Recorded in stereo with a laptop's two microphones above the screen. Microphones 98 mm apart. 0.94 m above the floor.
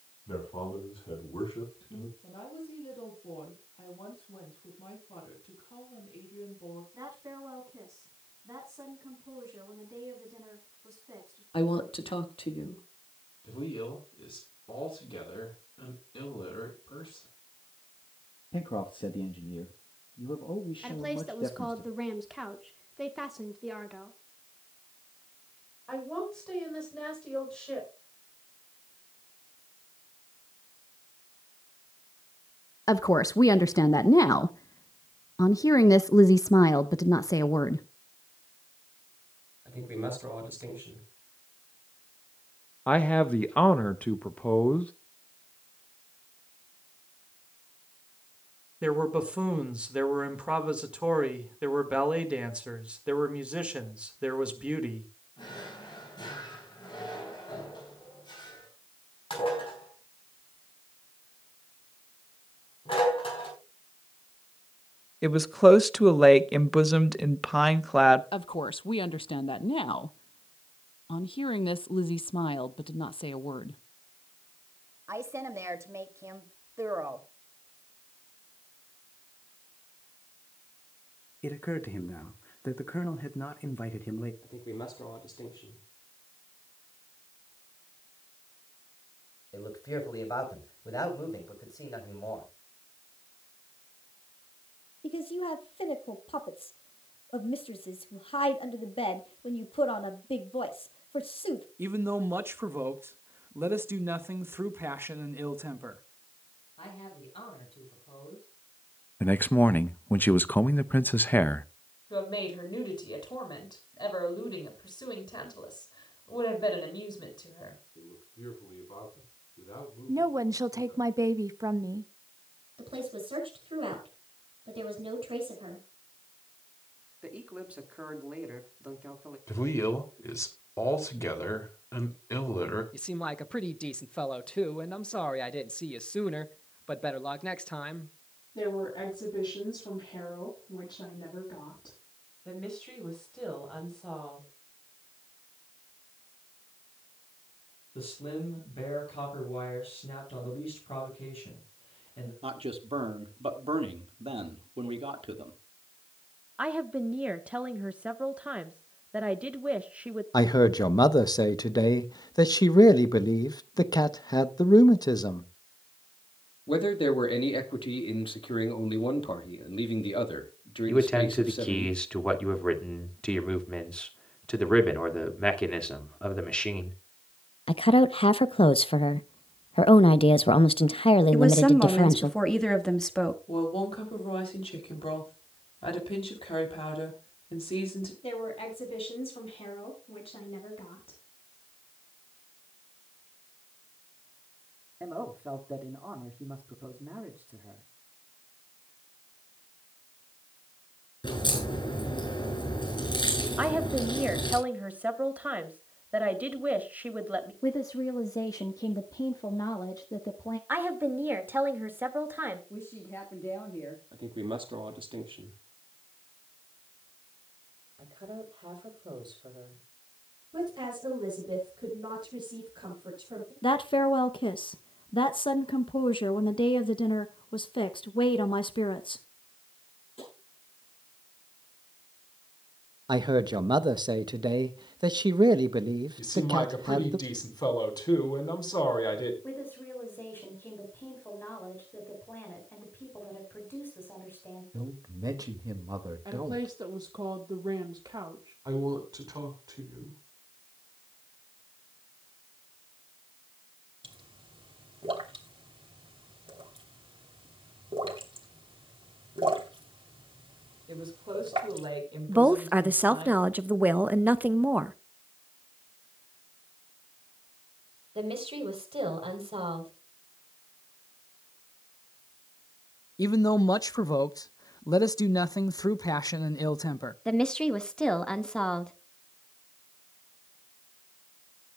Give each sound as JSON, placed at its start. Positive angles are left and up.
{"t": 0.3, "sound": "a man speaking", "side_deg": 80, "distance_m": 7.0}
{"t": 2.2, "sound": "a woman speaking", "side_deg": 80, "distance_m": 10.0}
{"t": 6.9, "sound": "a woman speaking", "side_deg": -30, "distance_m": 7.5}
{"t": 11.5, "sound": "a woman speaking", "side_deg": 70, "distance_m": 1.3}
{"t": 13.4, "sound": "a man speaking", "side_deg": 65, "distance_m": 9.0}
{"t": 18.5, "sound": "a man speaking", "side_deg": 60, "distance_m": 1.0}
{"t": 20.8, "sound": "a woman speaking", "side_deg": 0, "distance_m": 1.0}
{"t": 25.9, "sound": "a woman speaking", "side_deg": 10, "distance_m": 4.0}
{"t": 32.9, "sound": "a woman speaking", "side_deg": 35, "distance_m": 0.5}
{"t": 39.6, "sound": "a man speaking", "side_deg": -20, "distance_m": 7.0}
{"t": 42.9, "sound": "a man speaking", "side_deg": 15, "distance_m": 0.6}
{"t": 48.8, "sound": "a man speaking", "side_deg": -10, "distance_m": 1.5}
{"t": 55.4, "sound": "a drawer", "side_deg": 50, "distance_m": 3.5}
{"t": 59.3, "sound": "dishes clattering", "side_deg": 65, "distance_m": 4.5}
{"t": 65.2, "sound": "a woman speaking", "side_deg": 0, "distance_m": 0.5}
{"t": 68.3, "sound": "a woman speaking", "side_deg": 70, "distance_m": 0.5}
{"t": 75.1, "sound": "a woman speaking", "side_deg": -30, "distance_m": 2.0}
{"t": 81.4, "sound": "a man speaking", "side_deg": 25, "distance_m": 0.9}
{"t": 84.4, "sound": "a man speaking", "side_deg": 45, "distance_m": 2.0}
{"t": 89.5, "sound": "a man speaking", "side_deg": 40, "distance_m": 5.0}
{"t": 95.0, "sound": "a woman speaking", "side_deg": 75, "distance_m": 1.4}
{"t": 101.8, "sound": "a man speaking", "side_deg": -25, "distance_m": 1.4}
{"t": 106.8, "sound": "a man speaking", "side_deg": 80, "distance_m": 7.5}
{"t": 109.2, "sound": "a man speaking", "side_deg": 20, "distance_m": 0.6}
{"t": 112.1, "sound": "a woman speaking", "side_deg": 50, "distance_m": 7.5}
{"t": 118.0, "sound": "a man speaking", "side_deg": 75, "distance_m": 8.0}
{"t": 120.1, "sound": "a woman speaking", "side_deg": -35, "distance_m": 0.6}
{"t": 122.8, "sound": "a woman speaking", "side_deg": -70, "distance_m": 5.5}
{"t": 127.2, "sound": "a man speaking", "side_deg": -15, "distance_m": 1.8}
{"t": 129.5, "sound": "a man speaking", "side_deg": 30, "distance_m": 2.5}
{"t": 132.9, "sound": "a man speaking", "side_deg": 10, "distance_m": 0.6}
{"t": 138.6, "sound": "a woman speaking", "side_deg": 55, "distance_m": 6.0}
{"t": 142.4, "sound": "a woman speaking", "side_deg": 5, "distance_m": 5.0}
{"t": 147.9, "sound": "a man speaking", "side_deg": 80, "distance_m": 7.0}
{"t": 152.4, "sound": "a man speaking", "side_deg": -85, "distance_m": 1.8}
{"t": 156.6, "sound": "a woman speaking", "side_deg": -10, "distance_m": 0.9}
{"t": 160.3, "sound": "a man speaking", "side_deg": 45, "distance_m": 0.7}
{"t": 166.7, "sound": "a man speaking", "side_deg": 60, "distance_m": 1.5}
{"t": 170.9, "sound": "a man speaking", "side_deg": 10, "distance_m": 2.0}
{"t": 177.7, "sound": "a woman speaking", "side_deg": 75, "distance_m": 0.6}
{"t": 181.3, "sound": "a woman speaking", "side_deg": 5, "distance_m": 1.4}
{"t": 183.5, "sound": "a woman speaking", "side_deg": 75, "distance_m": 2.5}
{"t": 188.2, "sound": "a woman speaking", "side_deg": 85, "distance_m": 6.0}
{"t": 195.0, "sound": "a man speaking", "side_deg": -20, "distance_m": 1.9}
{"t": 201.2, "sound": "a crack", "side_deg": 55, "distance_m": 9.5}
{"t": 203.6, "sound": "a woman speaking", "side_deg": -15, "distance_m": 2.5}
{"t": 207.6, "sound": "a woman speaking", "side_deg": 40, "distance_m": 1.3}
{"t": 210.7, "sound": "a woman speaking", "side_deg": -20, "distance_m": 1.7}
{"t": 212.7, "sound": "a woman speaking", "side_deg": 25, "distance_m": 1.5}
{"t": 214.1, "sound": "a man speaking", "side_deg": -60, "distance_m": 1.6}
{"t": 218.0, "sound": "a woman speaking", "side_deg": -65, "distance_m": 3.5}
{"t": 220.5, "sound": "a woman speaking", "side_deg": -45, "distance_m": 6.5}
{"t": 223.6, "sound": "a woman speaking", "side_deg": 60, "distance_m": 0.6}
{"t": 230.2, "sound": "tapping", "side_deg": 80, "distance_m": 10.0}
{"t": 233.1, "sound": "a man speaking", "side_deg": -45, "distance_m": 0.8}
{"t": 236.2, "sound": "a man speaking", "side_deg": 45, "distance_m": 4.0}
{"t": 239.4, "sound": "a woman speaking", "side_deg": 20, "distance_m": 4.5}
{"t": 244.7, "sound": "a man speaking", "side_deg": -40, "distance_m": 1.7}
{"t": 246.2, "sound": "a woman speaking", "side_deg": -45, "distance_m": 1.2}
{"t": 248.7, "sound": "a woman speaking", "side_deg": -40, "distance_m": 4.0}
{"t": 254.0, "sound": "a pop", "side_deg": -65, "distance_m": 2.5}
{"t": 260.9, "sound": "a woman speaking", "side_deg": -55, "distance_m": 4.0}
{"t": 262.3, "sound": "a woman speaking", "side_deg": -15, "distance_m": 0.6}
{"t": 268.1, "sound": "a woman speaking", "side_deg": -75, "distance_m": 3.5}
{"t": 273.2, "sound": "a man speaking", "side_deg": 40, "distance_m": 0.5}
{"t": 277.2, "sound": "a woman speaking", "side_deg": 10, "distance_m": 1.4}